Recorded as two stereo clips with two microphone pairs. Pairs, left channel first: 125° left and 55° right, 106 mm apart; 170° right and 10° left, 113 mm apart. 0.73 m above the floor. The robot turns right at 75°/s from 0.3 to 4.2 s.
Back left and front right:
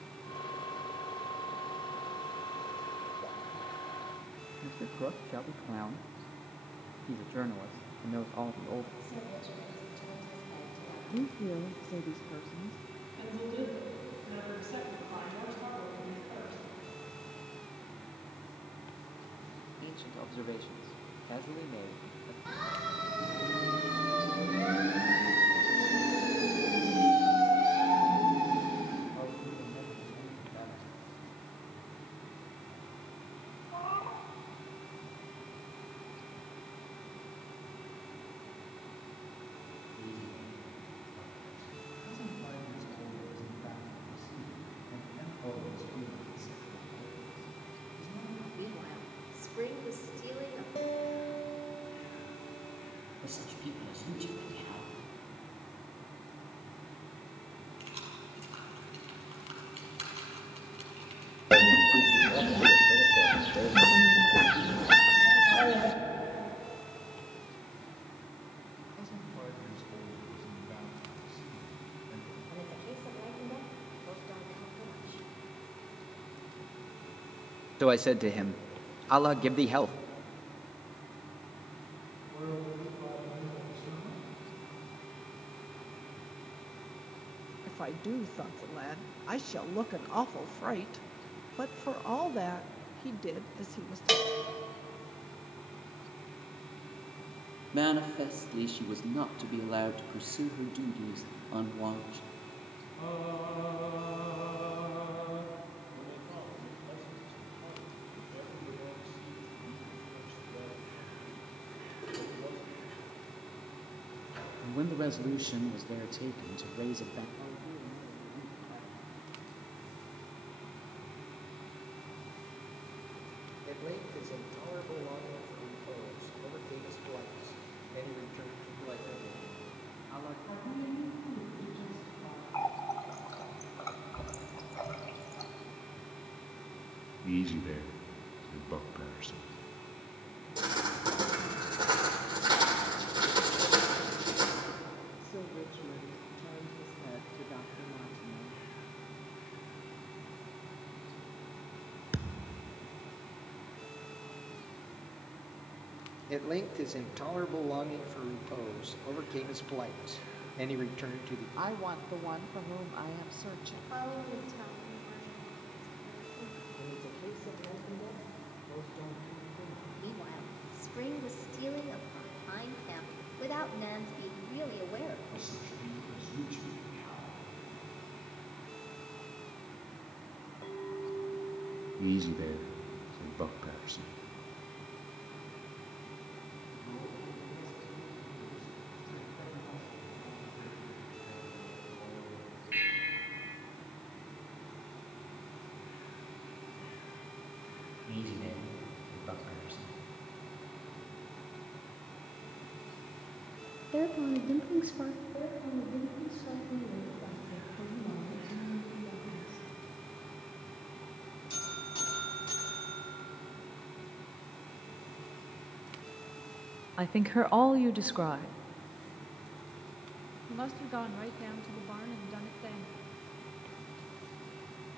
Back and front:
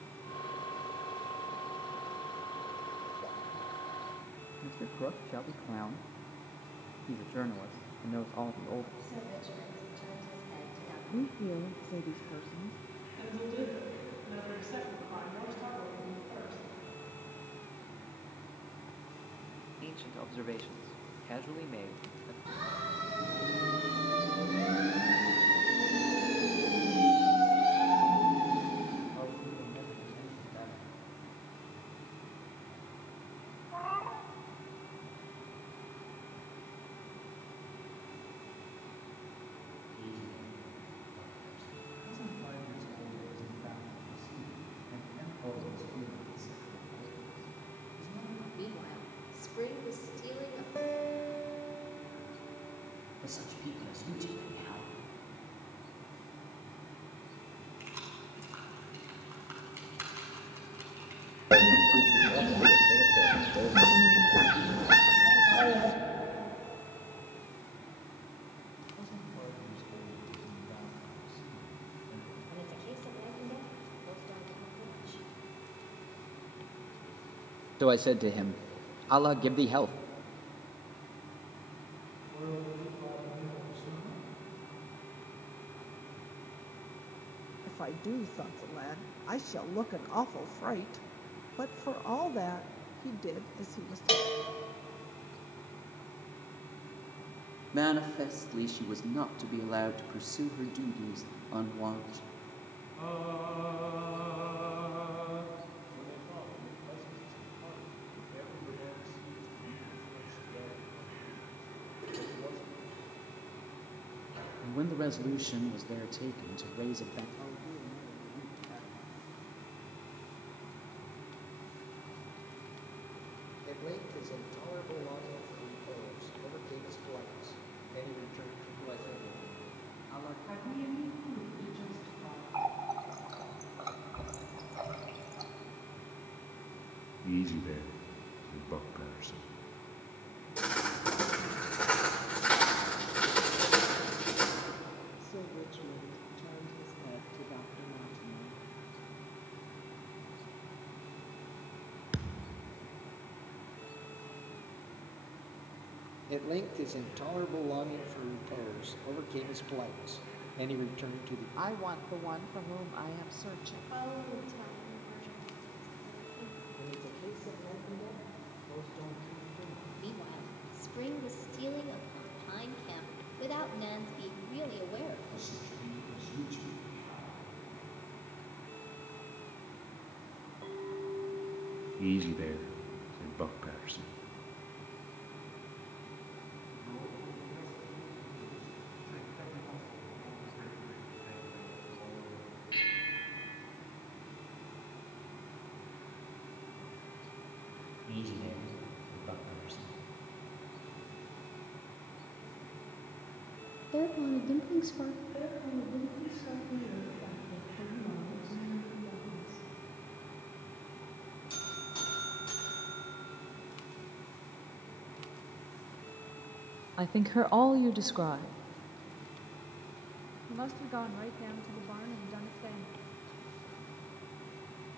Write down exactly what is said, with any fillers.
Mister Crook, Shelby Clown. He's a journalist and knows all the old. We feel to say these persons. And will do. Never accept a crime nor start working in first. Ancient observations, casually made. Spring was stealing a... With such people as you two, anyhow. So I said to him, Allah give thee health. If I do, thought the lad, I shall look an awful fright. But for all that, he did as he was told. Manifestly, she was not to be allowed to pursue her duties unwatched. When the resolution was there taken to raise a bank. At length his intolerable longing for repose overcame his politeness, and he returned to who I said to him, Allah have we any proof to justify? Easy there, said Buck Patterson. Richmond turned his head to Doctor Martineau. At length his intolerable longing for repose overcame his politeness, and he returned to the... I want the one for whom I am searching. I will tell you, When it's a case of life and death, those don't count for much. Meanwhile, Spring was stealing upon Pine Camp without Nan's being really aware of it. Easy there, said Buck Patterson. Easy there, said Buck Patterson. Thereupon a dimpling spark, thereupon a dimpling sparkling ray back there from the mouth examined the evidence. I think her all you describe. He must have gone right down to the barn and done it then.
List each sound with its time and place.
4.6 s a man speaking: 105° right, 0.8 m
9.0 s a woman speaking: 95° left, 5.5 m
11.1 s a woman speaking: 175° left, 0.7 m
13.2 s a woman speaking: 30° right, 6 m
19.8 s a man speaking: 120° left, 1.0 m
22.4 s a siren: 35° left, 6.5 m; by 29.1 s 20° right, 6.5 m
29.1 s a man speaking: 150° left, 2.5 m
33.7 s a cat meowing: 115° left, 1.0 m
40.0 s a man speaking: straight ahead, 6 m
41.9 s a man speaking: 70° left, 6 m
48.5 s a woman speaking: 115° right, 2.5 m
50.8 s a guitar: 125° left, 2 m
53.2 s a man speaking: 45° right, 4 m
57.8 s keys jangling: 55° right, 5 m
61.5 s a scream: 35° left, 1.2 m
68.8 s a man speaking: 135° right, 3.5 m
72.5 s a woman speaking: 20° left, 3 m
77.8 s a man speaking: 20° left, 0.5 m
82.3 s a man speaking: 10° right, 6 m
87.7 s a woman speaking: 145° right, 0.6 m
94.1 s a bell: 140° right, 2 m
97.7 s a woman speaking: 40° right, 1.2 m
103.0 s singing: 110° left, 3 m
105.9 s a man speaking: 45° right, 3.5 m
111.7 s dishes clattering: 35° left, 6.5 m
114.6 s a man speaking: 30° right, 1.1 m
117.4 s a man speaking: 65° right, 1.8 m
123.7 s a man speaking: 110° right, 2.5 m
128.8 s a man speaking: 120° right, 2.0 m
130.5 s a woman speaking: 105° left, 6 m
132.5 s a running tap: 65° left, 1.5 m
137.2 s a man speaking: 155° right, 1.1 m
140.6 s writing: 90° right, 3 m
145.2 s a woman speaking: 165° right, 1.2 m
152.1 s a thud: 40° right, 0.7 m
156.3 s a man speaking: 30° left, 1.3 m
161.6 s a woman speaking: 30° right, 0.8 m
163.9 s a woman speaking: 5° right, 2.5 m
166.8 s a woman speaking: 155° left, 2 m
170.0 s a woman speaking: 170° right, 1.6 m
175.3 s a man speaking: 25° left, 8 m
180.6 s a clink: 70° left, 1.9 m
182.0 s a man speaking: 55° right, 0.9 m
186.7 s a man speaking: 85° left, 5 m
192.7 s a bell: 125° right, 2.5 m
198.1 s a man speaking: 20° left, 4 m
203.9 s a woman speaking: 125° right, 1.5 m
205.3 s a woman speaking: 165° left, 3 m
211.5 s a buzzer: 155° left, 8.5 m
217.0 s a woman speaking: 10° left, 0.5 m
220.5 s a woman speaking: 15° left, 1.1 m